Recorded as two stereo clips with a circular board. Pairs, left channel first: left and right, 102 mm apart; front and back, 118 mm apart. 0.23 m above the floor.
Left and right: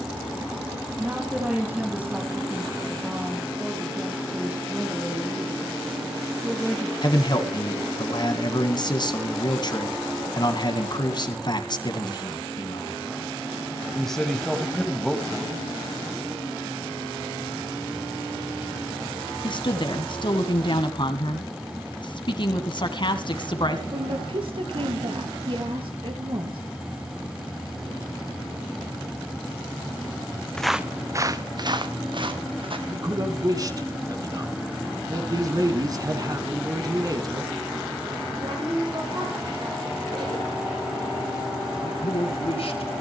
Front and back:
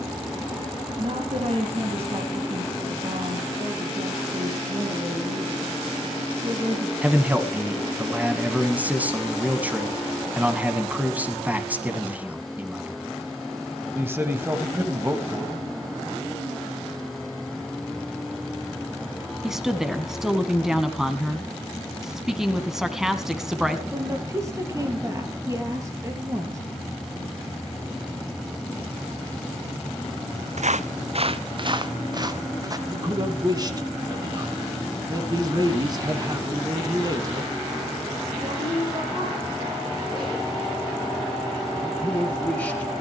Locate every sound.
1.0 s a woman speaking: 165° right, 3 m
7.0 s a man speaking: 105° left, 2.0 m
13.9 s a man speaking: 165° left, 1.6 m
19.4 s a woman speaking: 95° left, 1.9 m
23.9 s a woman speaking: 120° right, 4 m
30.6 s footsteps: 170° left, 0.6 m; by 32.8 s 120° right, 2.5 m
32.9 s a man speaking: 130° right, 2.5 m
38.4 s a woman speaking: 130° right, 9.5 m
41.8 s a man speaking: 80° left, 3.5 m